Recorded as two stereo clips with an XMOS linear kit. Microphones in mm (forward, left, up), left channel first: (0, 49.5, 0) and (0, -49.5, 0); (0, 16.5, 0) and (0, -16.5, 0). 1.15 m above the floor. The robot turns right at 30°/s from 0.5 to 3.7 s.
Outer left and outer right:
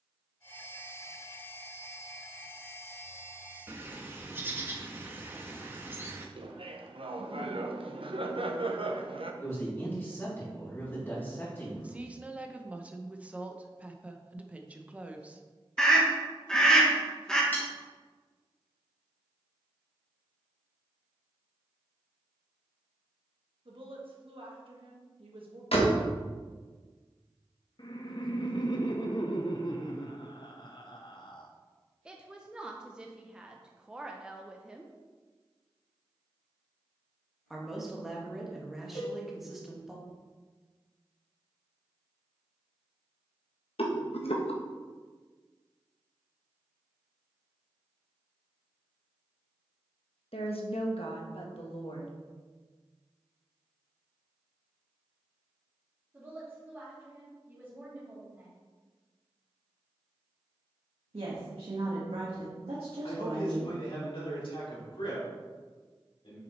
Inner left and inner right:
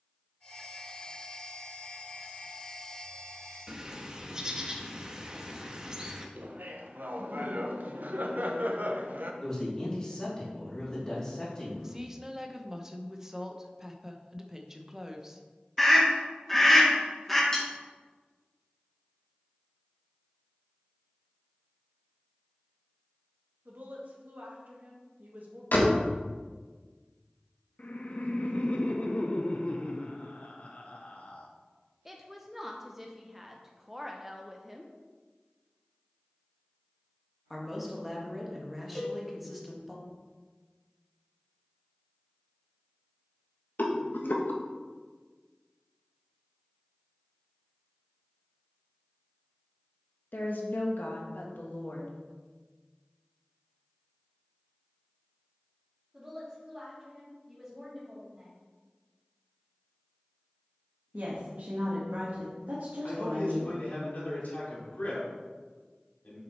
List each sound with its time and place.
3.7 s a bird: 25° right (ahead or behind), 0.8 m; by 6.3 s 20° right (ahead or behind), 0.8 m
6.4 s laughter: 65° right (ahead or behind), 0.8 m
9.4 s a man speaking: 20° left (ahead or behind), 2.5 m
11.8 s a woman speaking: 15° right (ahead or behind), 0.6 m
15.8 s a scream: 5° left (ahead or behind), 1.2 m
17.5 s cutlery clinking: 20° left (ahead or behind), 2 m
23.6 s a woman speaking: 65° right (ahead or behind), 1.5 m
25.7 s a door slam: 80° left, 1.2 m
27.8 s laughter: 50° left (ahead or behind), 0.6 m
32.0 s a woman speaking: 10° right (ahead or behind), 0.6 m
37.5 s a man speaking: centre (ahead or behind), 1.6 m
39.0 s a cowbell: 45° left (ahead or behind), 1.8 m
43.8 s a rattle: 80° left, 0.9 m
50.3 s a woman speaking: 75° left (ahead or behind), 1.2 m
56.1 s a woman speaking: 20° right (ahead or behind), 3 m
61.1 s a woman speaking: 80° right, 1.5 m
63.0 s a man speaking: 60° left (ahead or behind), 3 m